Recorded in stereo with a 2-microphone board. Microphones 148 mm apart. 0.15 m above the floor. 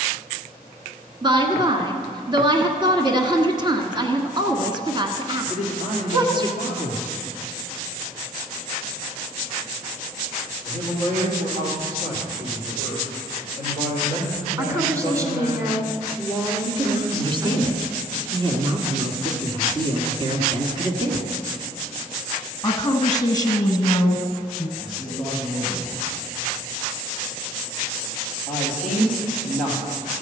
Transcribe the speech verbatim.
By the by, though I have thought of it a hundred times, I have always forgot to ask. It is I who is your father. In the way we're out of sight of the earth, and by that, our conversation is now long. You can understand it. He had not the most different idea of where offense could have been. Our conversation was now. I think not.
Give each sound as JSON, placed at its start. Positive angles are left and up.
{"t": 1.2, "sound": "a woman speaking", "side_deg": -30, "distance_m": 1.2}
{"t": 5.5, "sound": "a man speaking", "side_deg": -65, "distance_m": 3.0}
{"t": 10.7, "sound": "a man speaking", "side_deg": -70, "distance_m": 4.5}
{"t": 14.6, "sound": "a woman speaking", "side_deg": -25, "distance_m": 1.3}
{"t": 16.6, "sound": "a woman speaking", "side_deg": -35, "distance_m": 1.6}
{"t": 22.6, "sound": "a woman speaking", "side_deg": 25, "distance_m": 1.2}
{"t": 24.8, "sound": "a man speaking", "side_deg": -30, "distance_m": 3.5}
{"t": 28.5, "sound": "a woman speaking", "side_deg": -55, "distance_m": 4.0}